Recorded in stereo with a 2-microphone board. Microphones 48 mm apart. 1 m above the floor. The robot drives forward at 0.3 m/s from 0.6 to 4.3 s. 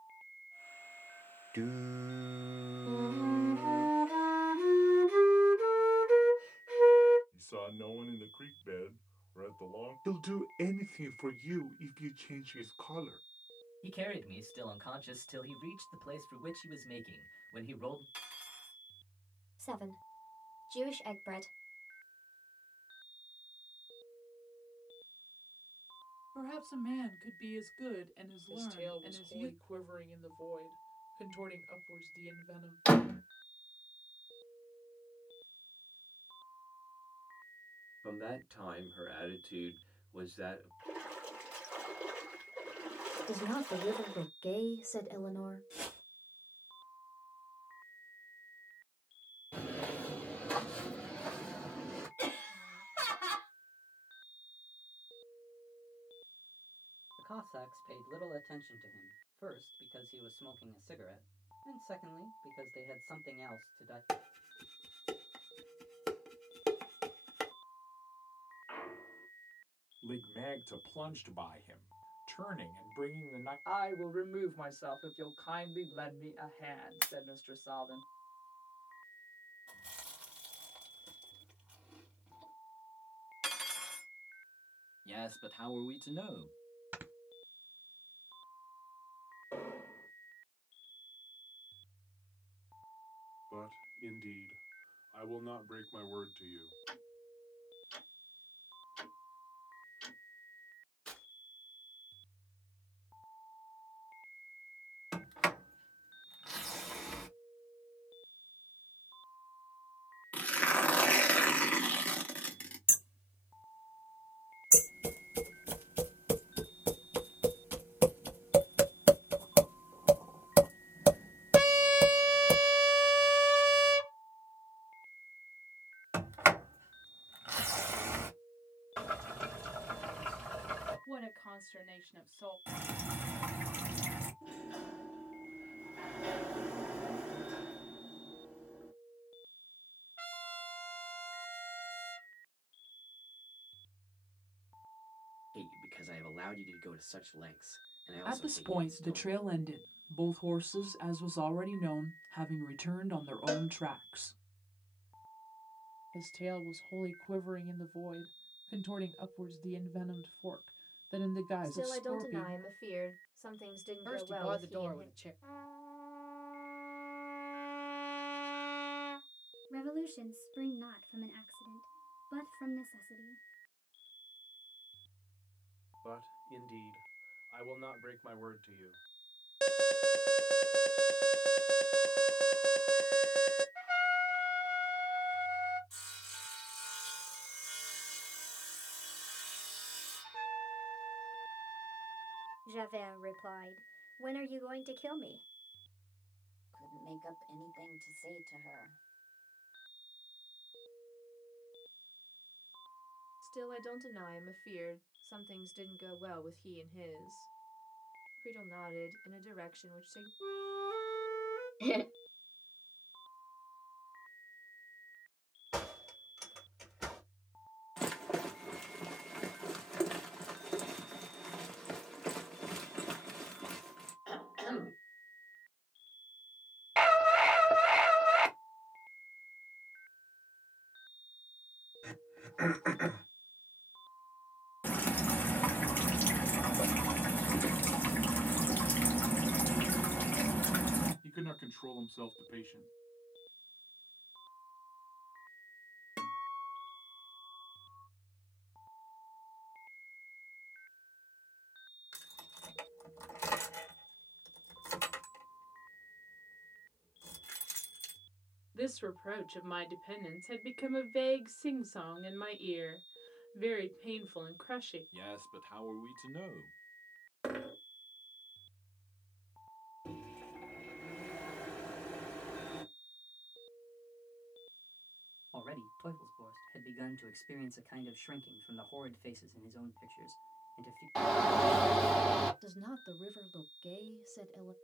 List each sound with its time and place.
1.5 s singing: 60° right (ahead or behind), 0.5 m; by 3.9 s 45° right (ahead or behind), 0.7 m
2.9 s a flute: 30° right (ahead or behind), 0.8 m; by 7.2 s 25° right (ahead or behind), 0.9 m
7.3 s a man speaking: 50° left (ahead or behind), 1.0 m
10.1 s a man speaking: 20° right (ahead or behind), 0.7 m
13.8 s a man speaking: 20° left (ahead or behind), 1.9 m
18.1 s cutlery clinking: 30° right (ahead or behind), 1.4 m
19.6 s a woman speaking: 10° right (ahead or behind), 1.7 m
26.4 s a woman speaking: 5° left (ahead or behind), 1.8 m
28.5 s a woman speaking: 10° right (ahead or behind), 1.5 m
32.9 s a door slam: 30° left (ahead or behind), 0.7 m
38.0 s a man speaking: 20° right (ahead or behind), 2.5 m
40.8 s a splash: 20° right (ahead or behind), 1.9 m
43.3 s a woman speaking: 50° left (ahead or behind), 1.0 m
45.7 s a whoosh: 20° right (ahead or behind), 1.7 m
49.5 s footsteps: 35° left (ahead or behind), 1.2 m; by 52.1 s 10° left (ahead or behind), 2.5 m
52.2 s laughter: 45° left (ahead or behind), 1.2 m
57.2 s a man speaking: 20° right (ahead or behind), 1.1 m
64.1 s dishes clattering: 5° left (ahead or behind), 0.7 m
68.7 s a clunk: 35° left (ahead or behind), 0.7 m
70.0 s a man speaking: 45° left (ahead or behind), 1.2 m
73.7 s a woman speaking: 10° left (ahead or behind), 1.6 m
77.0 s a pop: 25° left (ahead or behind), 0.7 m
79.7 s chewing: 20° right (ahead or behind), 2.5 m
83.4 s cutlery clinking: 10° right (ahead or behind), 0.6 m
85.0 s a man speaking: 30° left (ahead or behind), 0.7 m
86.9 s snoring: 40° right (ahead or behind), 0.8 m
89.5 s an explosion: 50° left (ahead or behind), 1.0 m
93.5 s a man speaking: centre (ahead or behind), 1.6 m
96.9 s ticking: 5° left (ahead or behind), 1.9 m
101.0 s tearing paper: 15° left (ahead or behind), 2.5 m
105.1 s a sliding door: centre (ahead or behind), 1.0 m
110.3 s tearing paper: 30° left (ahead or behind), 0.9 m
112.9 s hammering: 20° right (ahead or behind), 1.2 m
114.7 s tapping: 45° right (ahead or behind), 0.9 m
121.5 s a trumpet: 15° right (ahead or behind), 1.5 m
126.1 s a sliding door: 50° right (ahead or behind), 0.7 m
129.0 s boiling: 10° left (ahead or behind), 2 m
131.1 s a woman speaking: 30° right (ahead or behind), 1.3 m
132.7 s dripping: 35° right (ahead or behind), 1.1 m
134.4 s a sliding door: 25° right (ahead or behind), 2 m
140.2 s a trumpet: 35° left (ahead or behind), 0.6 m
145.5 s a man speaking: 20° right (ahead or behind), 1.6 m
148.2 s a woman speaking: 45° right (ahead or behind), 0.8 m
153.5 s a cowbell: 5° right (ahead or behind), 1.4 m
156.1 s a woman speaking: 5° right (ahead or behind), 0.5 m
161.6 s a woman speaking: 20° left (ahead or behind), 1.7 m
164.1 s a man speaking: centre (ahead or behind), 0.7 m
165.4 s a trumpet: 40° left (ahead or behind), 0.6 m
169.7 s a woman speaking: 25° right (ahead or behind), 2 m
176.0 s a man speaking: 35° right (ahead or behind), 0.8 m
179.6 s an alarm: 15° left (ahead or behind), 0.6 m
183.8 s a trumpet: 25° right (ahead or behind), 2 m
185.9 s sawing: 5° left (ahead or behind), 1.8 m
190.2 s a trumpet: 25° left (ahead or behind), 1.0 m
192.7 s a woman speaking: 45° right (ahead or behind), 0.6 m
196.7 s a woman speaking: 10° right (ahead or behind), 1.7 m
203.4 s a woman speaking: 5° left (ahead or behind), 1.1 m
210.4 s a flute: 70° left (ahead or behind), 1.0 m
211.8 s laughter: 10° left (ahead or behind), 1.0 m
215.7 s a door slam: 5° right (ahead or behind), 2 m
218.0 s a rattle: 5° left (ahead or behind), 0.9 m
224.3 s a cough: 5° left (ahead or behind), 2.5 m
227.0 s a scream: 20° right (ahead or behind), 0.8 m
232.0 s throat clearing: 15° left (ahead or behind), 1.5 m
234.8 s dripping: 35° left (ahead or behind), 0.8 m
241.2 s a man speaking: 35° left (ahead or behind), 1.4 m
246.2 s a guitar: 20° right (ahead or behind), 0.9 m
252.1 s keys jangling: 70° left (ahead or behind), 0.9 m
258.8 s a woman speaking: 15° right (ahead or behind), 0.7 m
265.1 s a man speaking: 40° right (ahead or behind), 0.6 m
267.4 s a dropped coin: 15° right (ahead or behind), 1.2 m
270.1 s a microwave: 20° left (ahead or behind), 1.6 m
275.5 s a man speaking: 50° left (ahead or behind), 1.2 m
281.1 s a shout: 5° left (ahead or behind), 1.9 m
282.6 s a woman speaking: centre (ahead or behind), 0.6 m